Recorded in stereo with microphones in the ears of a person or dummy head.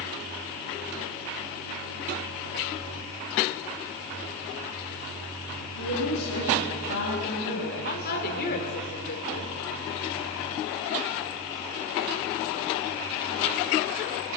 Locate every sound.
5.7 s a woman speaking: 75° left (ahead or behind), 9 m; by 8.7 s 65° left (ahead or behind), 6 m
7.8 s a woman speaking: 50° left (ahead or behind), 4.5 m